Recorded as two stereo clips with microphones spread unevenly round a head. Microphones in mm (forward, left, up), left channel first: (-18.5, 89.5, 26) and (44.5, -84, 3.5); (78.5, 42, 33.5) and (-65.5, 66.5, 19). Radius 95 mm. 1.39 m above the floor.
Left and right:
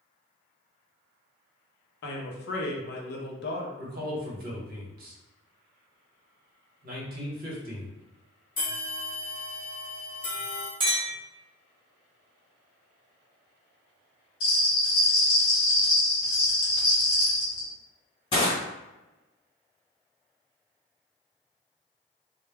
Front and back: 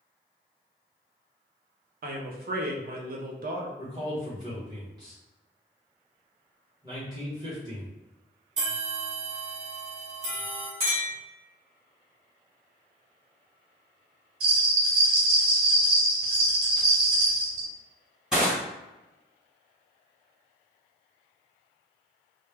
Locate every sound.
2.0 s a woman speaking: 150° left, 0.6 m
3.8 s a man speaking: 115° right, 0.9 m
8.6 s a bell: 135° left, 1.1 m
10.8 s a clink: 135° right, 1.0 m
14.4 s a bell: 155° left, 1.1 m
18.3 s crushing: 80° left, 1.4 m